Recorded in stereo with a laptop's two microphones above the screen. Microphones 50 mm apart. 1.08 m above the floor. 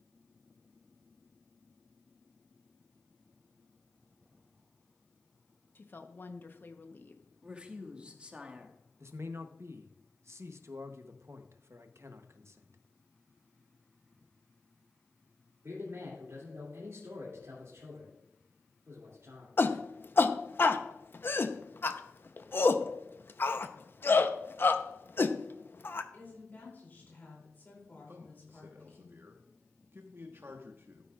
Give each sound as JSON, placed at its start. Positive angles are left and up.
{"t": 5.8, "sound": "a woman speaking", "side_deg": 40, "distance_m": 1.0}
{"t": 7.4, "sound": "a woman speaking", "side_deg": -20, "distance_m": 1.7}
{"t": 9.0, "sound": "a man speaking", "side_deg": -60, "distance_m": 1.0}
{"t": 15.6, "sound": "a man speaking", "side_deg": -65, "distance_m": 2.5}
{"t": 19.6, "sound": "a shout", "side_deg": 40, "distance_m": 0.8}
{"t": 26.1, "sound": "a woman speaking", "side_deg": 35, "distance_m": 3.0}
{"t": 28.1, "sound": "a man speaking", "side_deg": -50, "distance_m": 1.2}